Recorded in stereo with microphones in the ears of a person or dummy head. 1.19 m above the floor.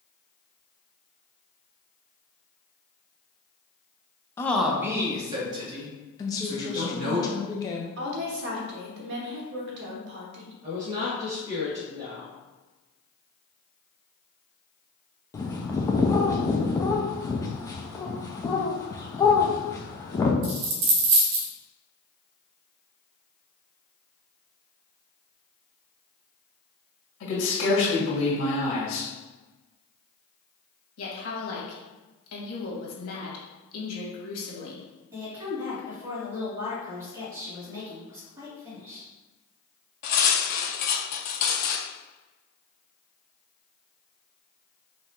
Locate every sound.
4.4 s a man speaking: 15° left (ahead or behind), 0.5 m; by 7.2 s 45° right (ahead or behind), 2.5 m
6.2 s a woman speaking: 25° left (ahead or behind), 0.6 m
8.0 s a woman speaking: 70° right (ahead or behind), 0.9 m
10.6 s a woman speaking: 25° right (ahead or behind), 1.4 m
15.3 s a bird: 25° left (ahead or behind), 0.5 m
20.4 s a dropped coin: 50° right (ahead or behind), 1.0 m
27.2 s a man speaking: 75° left (ahead or behind), 1.9 m
31.0 s a woman speaking: 70° left (ahead or behind), 1.6 m
35.1 s a woman speaking: 25° right (ahead or behind), 2.0 m
40.0 s cutlery clinking: 45° left (ahead or behind), 0.9 m